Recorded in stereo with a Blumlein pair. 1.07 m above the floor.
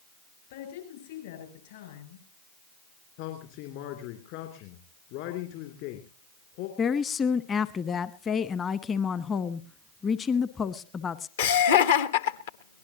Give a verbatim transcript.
But I didn't see that at the time. Tom could see Marjorie crouching, riding to his gate. Hope Very soon after that, Faye and I came on home, reaching the post about...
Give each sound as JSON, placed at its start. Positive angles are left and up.
{"t": 0.5, "sound": "a woman speaking", "azimuth_deg": 55, "distance_m": 7.5}
{"t": 3.2, "sound": "a man speaking", "azimuth_deg": 50, "distance_m": 3.0}
{"t": 6.8, "sound": "a woman speaking", "azimuth_deg": 20, "distance_m": 1.0}
{"t": 11.4, "sound": "laughter", "azimuth_deg": 60, "distance_m": 1.3}